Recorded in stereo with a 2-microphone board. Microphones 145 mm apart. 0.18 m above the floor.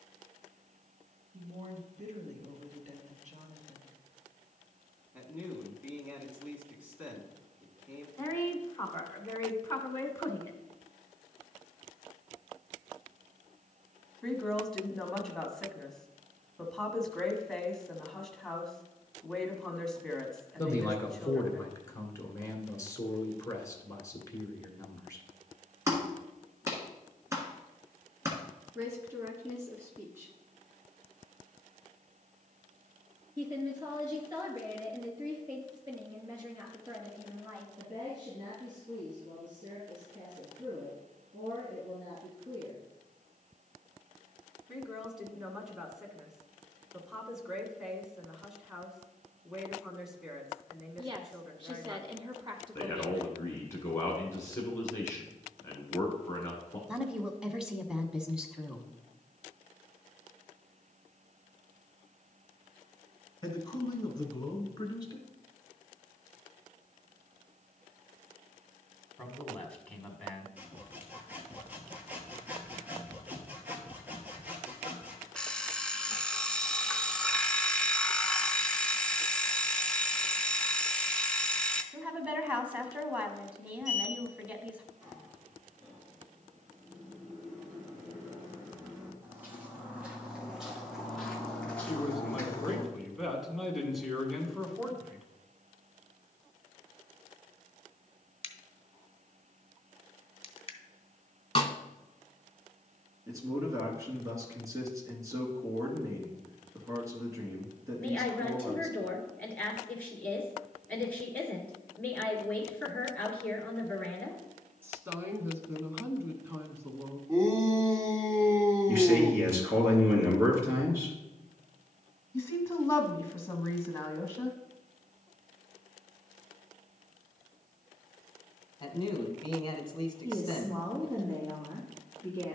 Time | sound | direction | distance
1.3 | a woman speaking | 55° right (ahead or behind) | 1.7 m
5.1 | a man speaking | 10° right (ahead or behind) | 1.7 m
8.2 | a woman speaking | 20° left (ahead or behind) | 1.5 m
14.2 | a woman speaking | 5° left (ahead or behind) | 1.2 m
20.6 | a man speaking | 20° left (ahead or behind) | 1.8 m
25.9 | a clap | 20° right (ahead or behind) | 1.6 m
28.8 | a woman speaking | 15° right (ahead or behind) | 3 m
33.4 | a woman speaking | 30° right (ahead or behind) | 3 m
37.8 | a woman speaking | 60° right (ahead or behind) | 3.5 m
44.7 | a woman speaking | 5° right (ahead or behind) | 1.7 m
51.0 | a woman speaking | 30° right (ahead or behind) | 1.1 m
52.8 | a man speaking | 20° left (ahead or behind) | 1.5 m
56.9 | a woman speaking | 5° right (ahead or behind) | 1.1 m
63.4 | a man speaking | 30° left (ahead or behind) | 1.7 m
69.2 | a man speaking | 10° left (ahead or behind) | 1.2 m
70.6 | sawing | 10° right (ahead or behind) | 1.2 m
75.3 | an alarm clock | 5° left (ahead or behind) | 0.6 m
81.9 | a woman speaking | 10° right (ahead or behind) | 1.0 m
83.8 | a sliding door | 25° right (ahead or behind) | 3 m
89.2 | footsteps | 15° right (ahead or behind) | 3 m
91.8 | a man speaking | centre (ahead or behind) | 1.6 m
98.4 | a crack | 45° left (ahead or behind) | 0.7 m
101.5 | a snare drum | 40° left (ahead or behind) | 1.0 m
103.3 | a man speaking | 20° right (ahead or behind) | 2.5 m
108.0 | a woman speaking | 10° left (ahead or behind) | 2.5 m
114.8 | a woman speaking | 15° right (ahead or behind) | 1.4 m
117.3 | a shout | 20° right (ahead or behind) | 1.2 m
118.9 | a man speaking | 15° right (ahead or behind) | 3 m
122.3 | a woman speaking | 20° left (ahead or behind) | 1.5 m
128.8 | a man speaking | 30° left (ahead or behind) | 1.3 m
130.2 | a woman speaking | 25° right (ahead or behind) | 2.5 m